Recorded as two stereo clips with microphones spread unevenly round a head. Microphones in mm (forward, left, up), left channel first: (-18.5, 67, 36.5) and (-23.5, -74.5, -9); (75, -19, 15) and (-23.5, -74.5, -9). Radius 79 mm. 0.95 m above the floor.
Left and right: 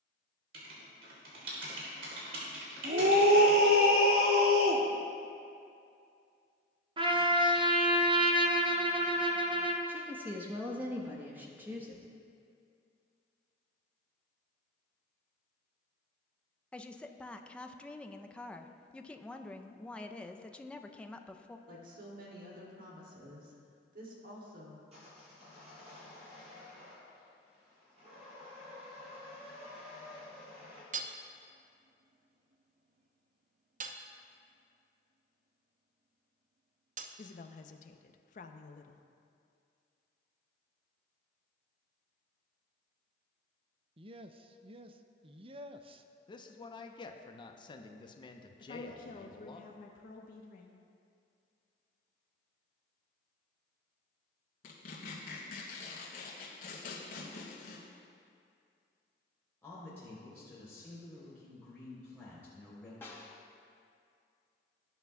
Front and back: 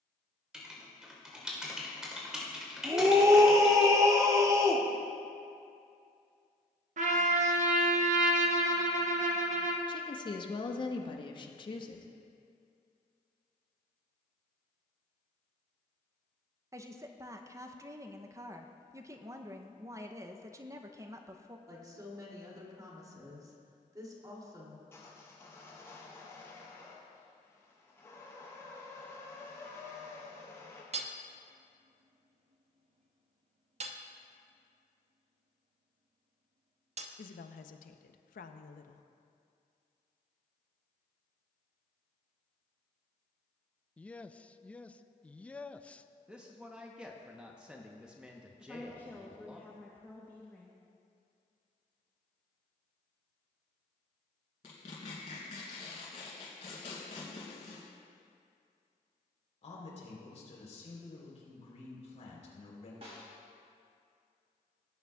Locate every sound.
0.5 s writing: 65° right, 3.5 m
2.8 s a scream: 90° right, 2 m
7.0 s a trumpet: 145° right, 1.0 m
9.9 s a woman speaking: 20° right, 1.1 m
16.7 s a woman speaking: 170° right, 0.5 m
21.7 s a woman speaking: 95° right, 2.5 m
24.9 s sawing: 35° right, 3.5 m
30.9 s hammering: 125° right, 0.8 m
37.2 s a woman speaking: 40° left, 0.6 m
44.0 s a man speaking: 55° right, 0.5 m
46.3 s a man speaking: 155° left, 0.7 m
48.6 s a woman speaking: 115° left, 0.8 m
54.6 s tearing paper: 70° left, 2.5 m
59.6 s a man speaking: 5° left, 3.5 m
63.0 s a snare drum: 170° left, 1.8 m